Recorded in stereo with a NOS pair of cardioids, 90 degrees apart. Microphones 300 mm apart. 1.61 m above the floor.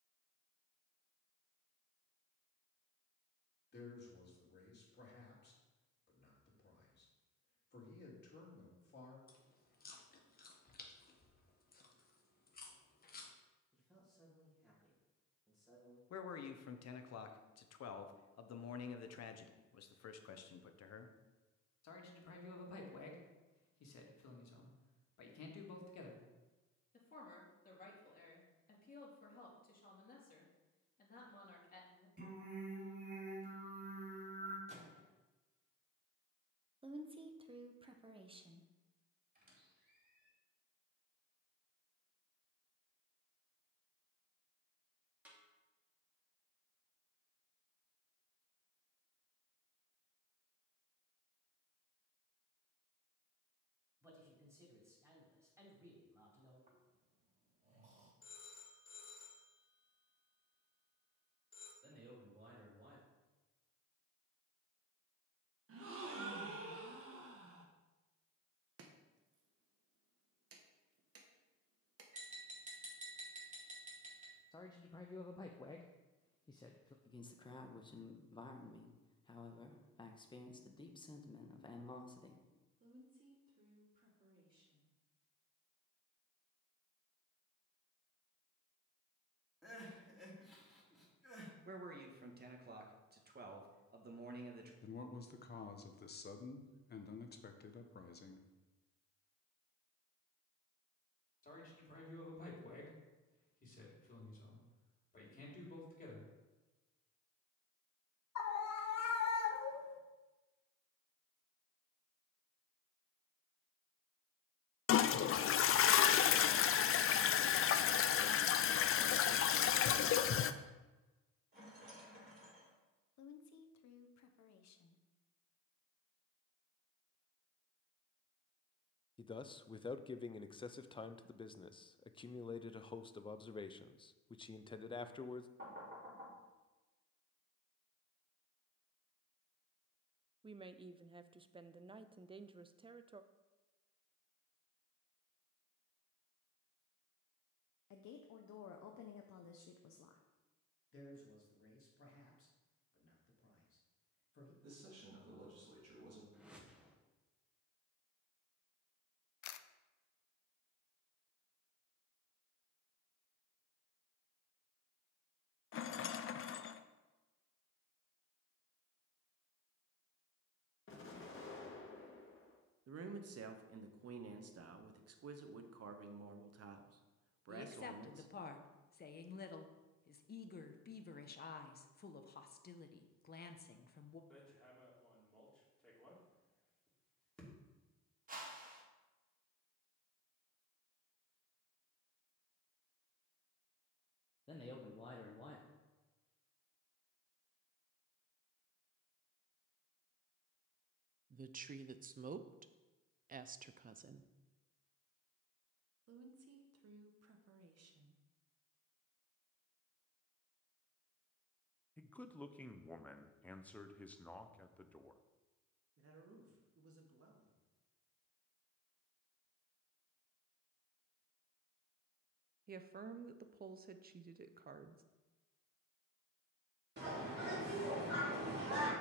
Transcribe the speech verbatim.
Theirs was the race, perhaps, but not the prize, for he had turned them far. He felt suddenly happy, and suddenly... Where were you from ten o'clock to twelve of the morning of the tragedy, was the first question put to her. Sorry to deprive you of a pipe, Wag, he said, filling his own, but you can't do both together. The former, the rightful heir, appealed for help to Shalmaneser, and that monarch at... Fluency through preparation. But if you consider it scandalous and really martial. Then they open wider and wider. Sorry to deprive you of a pipe, Wag, he said. Against the crowd which environed me, however, I experienced a deep sentiment of animosity. Fluency through preparation. Where were you from ten o'clock to twelve of the morning of the... Tr- and what was the cause of this sudden and unexpected uprising? Sorry to deprive you of a pipe, Wag, he said, filling his own, but you can't do both together. Fluency through preparation. He thus, without giving an excessive time to the business, accumulated a host of observations, which he intended afterwards. We may even have to spend the night in dangerous territory. A gate or door opening upon the street was locked. Theirs was the race, perhaps, but not the prize. For he... This session of the legislature was important. The room itself in the Queen Anne style with exquisite wood carving marble tiles. Brass he accepted ornaments. The part, saying little, his eager, feverish eyes full of hostility, glancing from... Bench hammer on mulch, take one. Then they opened wider and wider. The tree that smoked? Asked her cousin. Fluency through preparation. A good-looking woman answered his knock at the door. It had a roof. It was a dwelling. He affirmed that the Poles had cheated at cards.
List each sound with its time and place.
3.7 s a man speaking: 35° left, 3 m
9.3 s chewing: 30° left, 1.5 m
13.7 s a man speaking: straight ahead, 2.5 m
16.1 s a man speaking: 55° left, 1.0 m
21.8 s a man speaking: 65° left, 1.9 m
26.9 s a woman speaking: 30° left, 2.5 m
32.2 s singing: 35° right, 4 m
34.7 s a microwave: 25° right, 2.0 m
36.8 s a woman speaking: 15° right, 1.1 m
39.4 s a squeak: 30° right, 3.5 m
45.2 s a snare drum: 5° right, 2.5 m
54.0 s a man speaking: 10° right, 3.5 m
56.7 s snoring: 25° right, 3.5 m
58.2 s a phone ringing: 20° left, 3 m
61.8 s a man speaking: 30° right, 3.5 m
65.7 s a gasp: 50° right, 1.5 m
68.8 s chopping: 50° right, 1.3 m
72.1 s tapping: 25° right, 2 m
74.5 s a man speaking: 15° left, 0.7 m
77.0 s a man speaking: 15° left, 1.2 m
82.8 s a woman speaking: 30° right, 3.5 m
89.6 s crying: straight ahead, 3 m
91.7 s a man speaking: 30° right, 1.7 m
94.8 s a man speaking: 35° left, 0.9 m
101.4 s a man speaking: 30° left, 3.5 m
108.3 s a scream: 60° left, 1.4 m
114.9 s a toilet flushing: 45° left, 0.5 m
121.5 s a rattle: 30° right, 3.5 m
123.2 s a woman speaking: 65° left, 1.0 m
129.2 s a man speaking: 15° left, 0.5 m
135.6 s knocking: 35° right, 3 m
140.4 s a woman speaking: 20° right, 0.5 m
147.9 s a woman speaking: 70° left, 0.8 m
150.9 s a man speaking: 45° left, 3 m
154.6 s a man speaking: 55° right, 3 m
156.3 s a whoosh: 5° right, 1.4 m
159.4 s a camera shutter: 70° left, 0.5 m
165.7 s a rattle: 45° left, 0.6 m
170.9 s an explosion: 40° left, 2 m
172.9 s a man speaking: 55° right, 1.0 m
177.5 s a woman speaking: 35° left, 1.0 m
184.3 s hammering: 5° left, 2.5 m
188.3 s a whoosh: 30° right, 1.6 m
194.5 s a man speaking: 20° left, 1.1 m
201.3 s a woman speaking: 30° right, 0.5 m
206.1 s a woman speaking: 55° right, 1.2 m
212.0 s a man speaking: 5° left, 0.7 m
216.0 s a man speaking: 50° right, 1.9 m
222.7 s a woman speaking: 30° right, 0.6 m
227.0 s a bird: 35° right, 3.5 m